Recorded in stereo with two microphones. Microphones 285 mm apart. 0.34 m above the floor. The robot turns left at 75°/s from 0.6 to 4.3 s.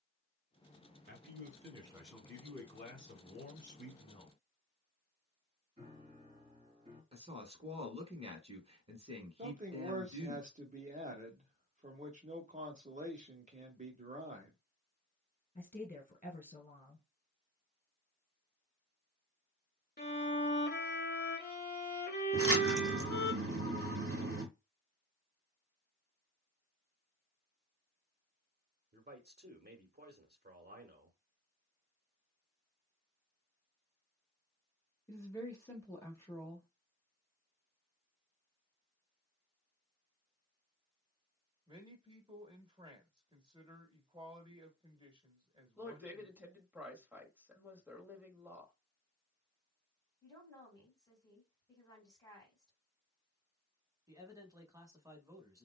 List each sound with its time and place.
1.1 s a man speaking: 25° right (ahead or behind), 1.2 m; by 4.3 s 15° left (ahead or behind), 1.2 m
5.8 s a piano: 20° right (ahead or behind), 2 m
7.1 s a woman speaking: 25° right (ahead or behind), 1.0 m
9.4 s a man speaking: 25° right (ahead or behind), 0.9 m
15.6 s a woman speaking: 30° left (ahead or behind), 1.6 m
20.0 s a violin: 35° left (ahead or behind), 1.1 m
22.3 s a splash: 50° right (ahead or behind), 0.9 m
28.9 s a man speaking: 35° right (ahead or behind), 1.0 m
35.1 s a woman speaking: 10° left (ahead or behind), 0.9 m
41.7 s a man speaking: 20° right (ahead or behind), 0.9 m
45.8 s a woman speaking: 5° right (ahead or behind), 1.2 m
50.2 s a woman speaking: 15° left (ahead or behind), 2.5 m
54.1 s a man speaking: 10° right (ahead or behind), 1.0 m